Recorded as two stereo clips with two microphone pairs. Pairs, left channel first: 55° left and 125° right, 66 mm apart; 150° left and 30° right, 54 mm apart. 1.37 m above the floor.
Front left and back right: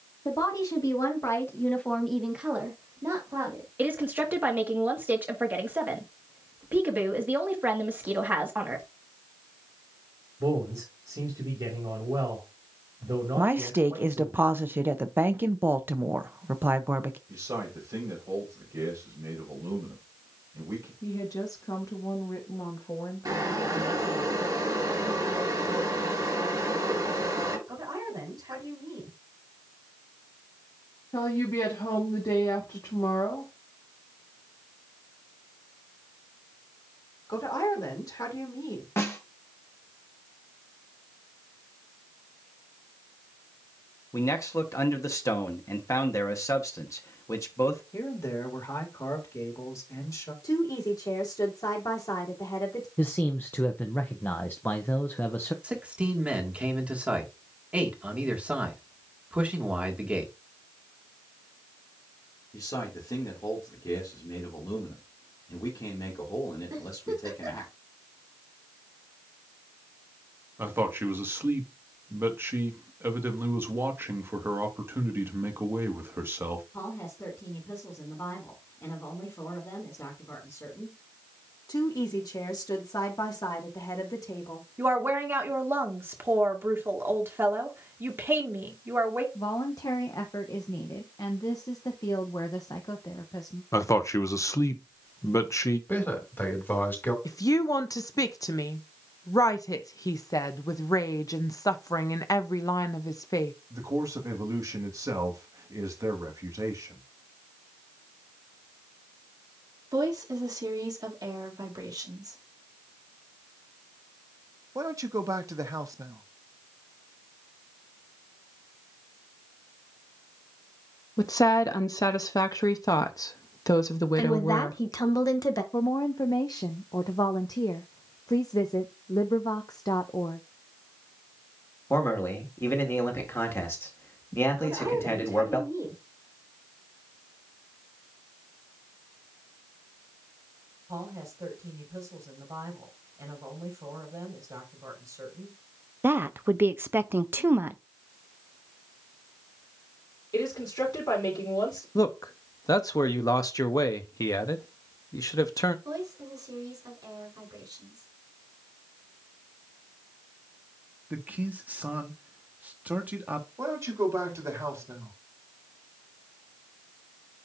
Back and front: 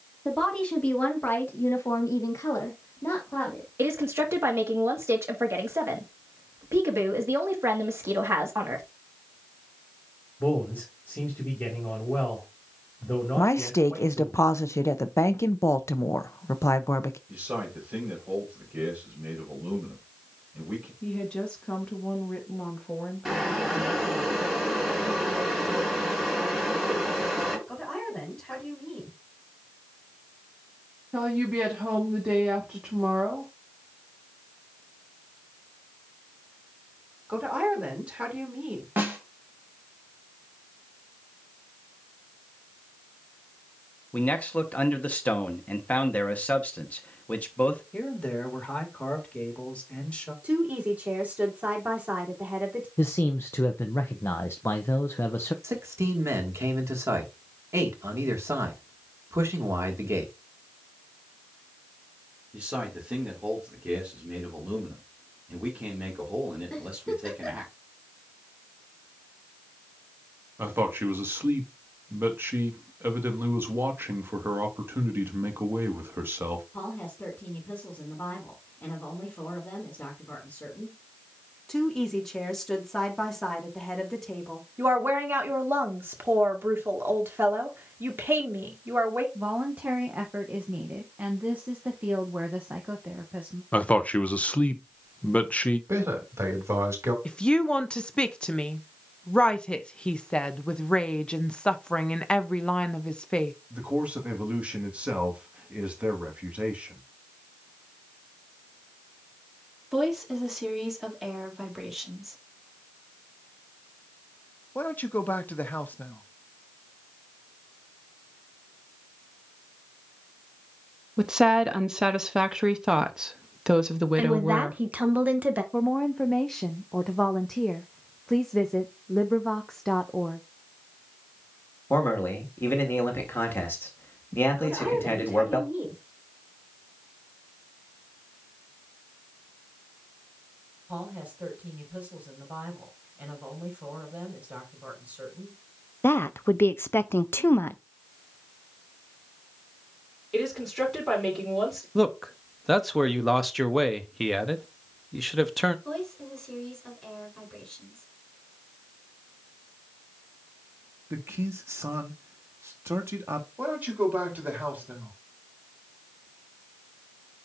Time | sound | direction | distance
0.2 | a woman speaking | 75° left | 2.5 m
3.8 | a woman speaking | 65° right | 1.8 m
10.4 | a man speaking | 150° right | 2 m
13.4 | a woman speaking | 175° left | 0.7 m
17.3 | a man speaking | 95° right | 4.5 m
21.0 | a woman speaking | 80° left | 1.5 m
23.2 | boiling | 110° right | 5 m
27.7 | a woman speaking | 130° right | 4 m
31.1 | a woman speaking | 40° left | 1.6 m
37.3 | a woman speaking | 40° left | 3 m
39.0 | a snare drum | 15° left | 2 m
44.1 | a man speaking | 90° left | 1.1 m
47.9 | a man speaking | 85° left | 2.5 m
50.4 | a woman speaking | 30° left | 3 m
53.0 | a man speaking | 110° left | 0.6 m
55.6 | a man speaking | 55° right | 2.0 m
62.5 | a man speaking | 35° left | 2.5 m
66.7 | a giggle | 135° right | 3 m
70.6 | a man speaking | 75° right | 1.6 m
76.7 | a woman speaking | 100° left | 2.5 m
81.7 | a woman speaking | 70° left | 2 m
84.8 | a woman speaking | 75° right | 1.8 m
89.3 | a woman speaking | 30° left | 0.8 m
93.7 | a man speaking | 90° left | 0.7 m
95.9 | a man speaking | 5° right | 2.5 m
97.2 | a woman speaking | 80° left | 0.7 m
103.7 | a man speaking | 95° right | 1.7 m
109.9 | a woman speaking | 115° right | 2.5 m
114.8 | a man speaking | 155° right | 1.0 m
121.2 | a woman speaking | 50° left | 0.7 m
124.2 | a woman speaking | 30° left | 0.8 m
125.7 | a woman speaking | 70° left | 0.6 m
131.9 | a man speaking | 105° left | 1.9 m
134.6 | a woman speaking | 85° right | 4 m
140.9 | a woman speaking | 90° right | 5 m
146.0 | a woman speaking | 175° right | 0.5 m
150.3 | a woman speaking | 60° left | 3.5 m
151.9 | a man speaking | 60° left | 0.8 m
155.8 | a woman speaking | 135° right | 4 m
161.1 | a man speaking | 60° right | 1.3 m
163.6 | a man speaking | 85° right | 3.5 m